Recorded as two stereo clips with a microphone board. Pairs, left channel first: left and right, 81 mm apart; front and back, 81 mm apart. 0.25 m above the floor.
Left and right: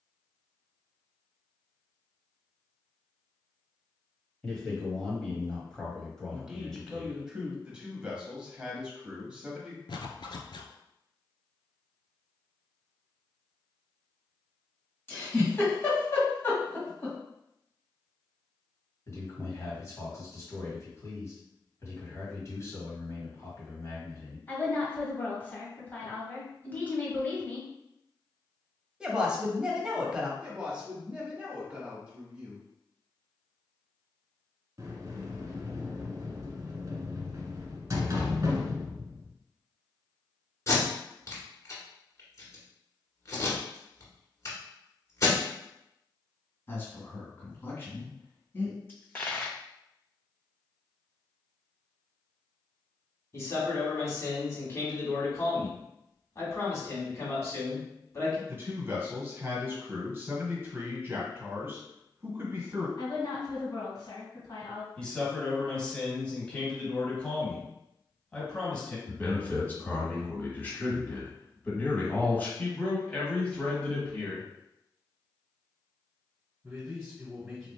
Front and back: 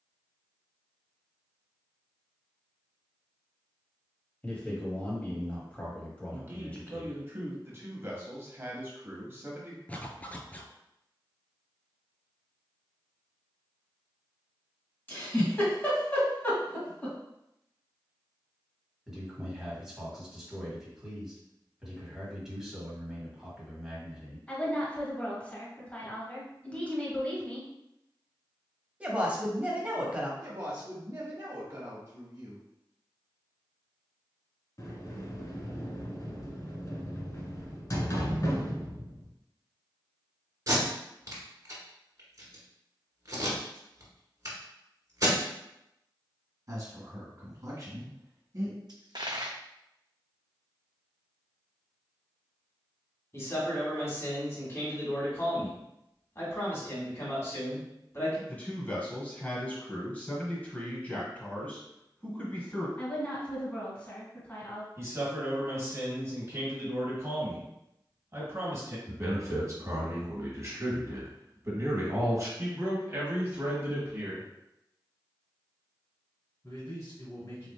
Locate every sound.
4.4 s a man speaking: 25° left, 1.2 m
6.3 s a man speaking: 165° right, 1.1 m
7.7 s a man speaking: 160° right, 1.2 m
9.9 s a zipper: 70° left, 0.5 m
15.1 s a giggle: 55° left, 1.8 m
19.1 s a man speaking: 100° left, 1.8 m
24.5 s a woman speaking: 55° left, 1.2 m
29.0 s a woman speaking: 150° right, 1.0 m
30.4 s a woman speaking: 155° right, 1.2 m
34.8 s a sliding door: 45° right, 1.0 m
40.7 s tape being pulled: 135° left, 1.6 m
46.7 s a man speaking: 145° left, 1.8 m
48.9 s a dropped coin: 155° left, 0.7 m
53.3 s a man speaking: 45° left, 2 m
58.5 s a man speaking: 60° right, 1.5 m
63.0 s a woman speaking: 70° left, 1.9 m
65.0 s a man speaking: 155° left, 1.7 m
69.1 s a man speaking: 145° left, 1.7 m
72.6 s a man speaking: 150° left, 1.2 m
76.6 s a man speaking: 20° right, 1.4 m